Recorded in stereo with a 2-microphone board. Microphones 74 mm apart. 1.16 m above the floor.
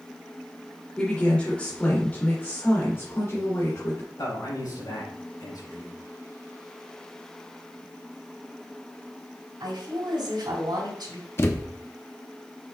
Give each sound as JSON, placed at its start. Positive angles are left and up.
{"t": 1.0, "sound": "a woman speaking", "side_deg": 10, "distance_m": 2.5}
{"t": 4.2, "sound": "a man speaking", "side_deg": 70, "distance_m": 4.0}
{"t": 9.6, "sound": "a woman speaking", "side_deg": -80, "distance_m": 3.5}
{"t": 11.4, "sound": "a thud", "side_deg": 35, "distance_m": 0.9}